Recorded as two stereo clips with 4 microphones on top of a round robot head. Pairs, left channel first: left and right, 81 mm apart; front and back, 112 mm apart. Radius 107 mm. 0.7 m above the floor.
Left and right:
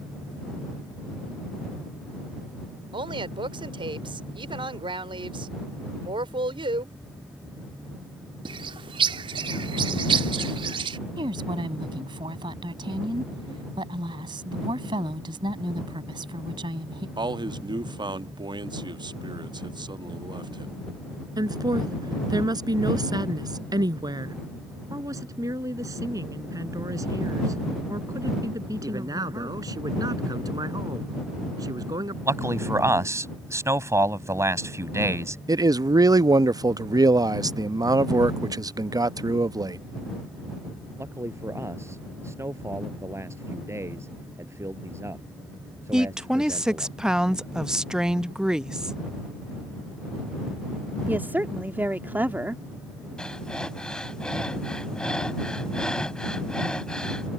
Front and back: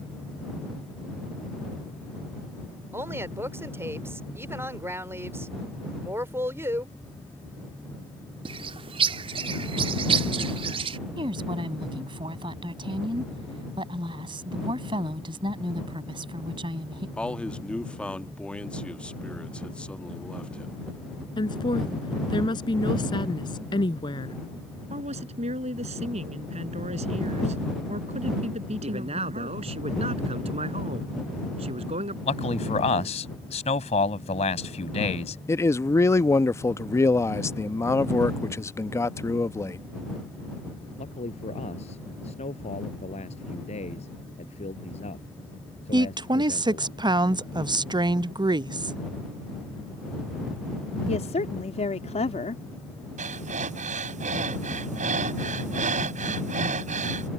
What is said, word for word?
Only at Books and Tapes, even on ground leaves. Or fool you. Here's what I'm looking for, thought D'Artagnan. But alas, the poor fellow does not know the purpose for which I am here. All his newfound buoyancy of spirits had suddenly left him. Henceforth, there must be no sadness anywhere. Or was it merely the singing in Pandora's ears? Or could it be the beating Even of now, the though, she would not come to my home. She was going up... Luckily for us, the snowfall of the last few days... It is really wonderful to realize the amount of work which has been got through of late. Luckily for us, the snowfall of the last few days had filled these up. So Eat twenty-six pounds of strained grease. He is certainly very clever.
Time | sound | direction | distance
2.9 | a woman speaking | 105° right | ?
8.4 | a bird | 125° right | ?
11.2 | a woman speaking | 125° right | ?
17.2 | a man speaking | 80° right | ?
21.4 | a woman speaking | 55° right | ?
24.9 | a woman speaking | 145° right | ?
28.8 | a man speaking | 140° right | ?
32.2 | a man speaking | 35° right | ?
35.5 | a man speaking | 60° right | ?
41.0 | a man speaking | 35° right | ?
45.9 | a woman speaking | 165° right | ?
51.1 | a woman speaking | 20° right | ?
53.2 | breathing | 175° left | ?